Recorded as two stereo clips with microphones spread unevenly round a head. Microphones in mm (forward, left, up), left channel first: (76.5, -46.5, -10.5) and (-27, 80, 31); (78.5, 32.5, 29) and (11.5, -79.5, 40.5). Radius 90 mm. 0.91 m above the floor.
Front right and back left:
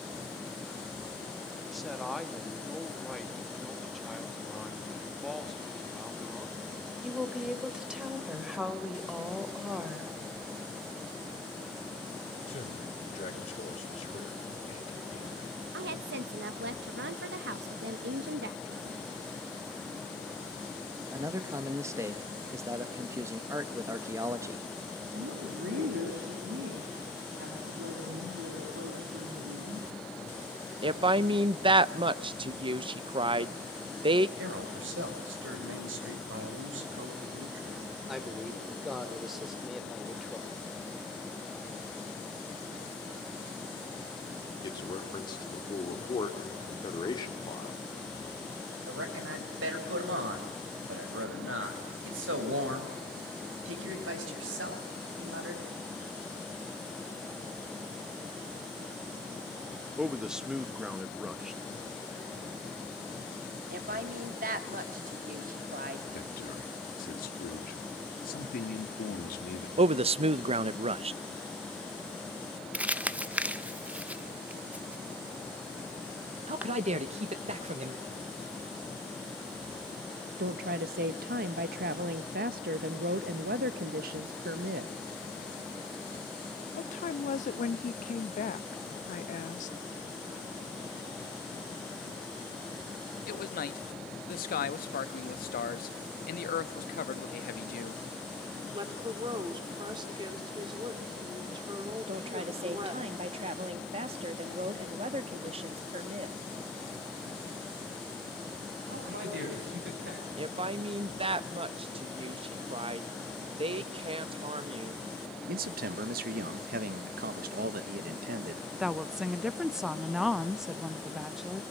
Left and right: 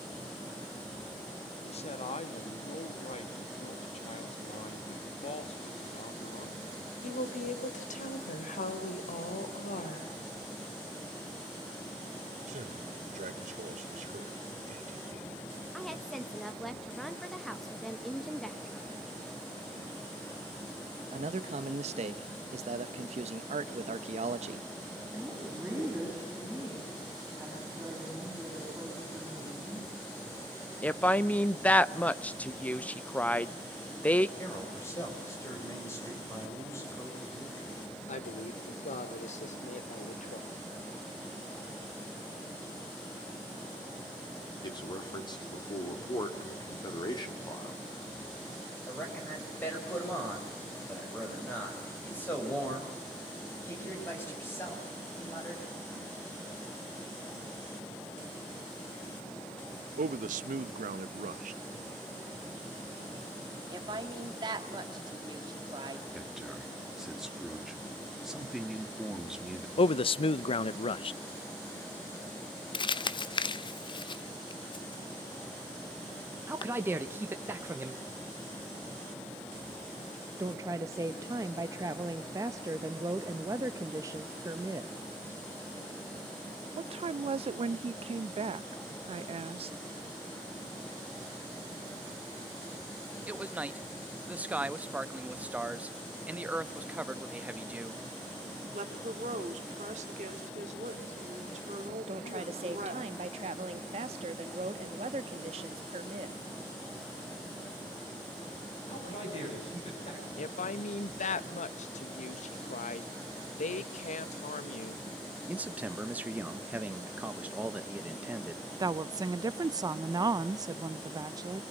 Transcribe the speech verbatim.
Said I will be no right to kill the child's mind and falsely found on. You will be able to tell her how we all are. Soon, Dragon's horse was spurred. I had sense enough left to run for the house with them engine back. Another common mistake is that of confusing art with archaeology. If I mean that much to you, she cried, they... Carol herself stirred many sweet volumes. I believe God will assist me if I will try. Gives reference to the full report in the Federation file. I reckon I'd better put them on, but I'd rather not. It's so warm. Take your advice to yourself, he muttered. Over the smooth ground it rushed. If I mean that much to you, she cried. Hector, said Scrooge, something informs me that... Over the smooth ground it rushed. How could I dare to keep it back from him? Don't try to save time by traveling faster than road and weather conditions permit. What time was it when he came back? I asked. It was night. The sky was sparkling with stars, and the earth was covered with a heavy dew. Left the rose pressed against his lips and eternal. Don't try to save time by traveling faster than road and weather conditions permit. If I mean that much to you, she cried, they can't harm you. In September, Mister Young, having accomplished all that he had intended... Thou wilt sing a different song anon, said one of the bachelors.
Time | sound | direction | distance
1.6 | a man speaking | 35° left | 1.9 m
7.0 | a woman speaking | 45° left | 3 m
12.5 | a man speaking | 100° right | 4 m
15.7 | a woman speaking | 145° left | 1.0 m
21.1 | a man speaking | 150° right | 1.2 m
25.1 | a woman speaking | 155° left | 6.5 m
30.8 | a woman speaking | 95° left | 0.6 m
34.4 | a man speaking | 130° left | 4.5 m
38.1 | a man speaking | 40° left | 3 m
44.6 | a man speaking | 5° left | 3 m
48.9 | a man speaking | 140° left | 5.5 m
53.6 | a woman speaking | 135° left | 5.5 m
60.0 | a man speaking | 140° right | 0.7 m
63.7 | a woman speaking | 175° left | 2 m
66.1 | a man speaking | 35° right | 1.7 m
69.8 | a man speaking | 75° left | 0.5 m
72.7 | crumpling | 35° left | 0.7 m
76.5 | a man speaking | 170° left | 1.0 m
80.4 | a woman speaking | 170° left | 0.7 m
86.8 | a woman speaking | 80° right | 0.5 m
93.3 | a man speaking | 40° right | 1.0 m
98.7 | a woman speaking | 165° right | 2.5 m
102.1 | a woman speaking | 170° right | 1.2 m
108.9 | a man speaking | 115° left | 8 m
110.4 | a woman speaking | 70° left | 0.8 m
115.5 | a man speaking | 160° left | 0.8 m
118.8 | a woman speaking | 115° right | 0.7 m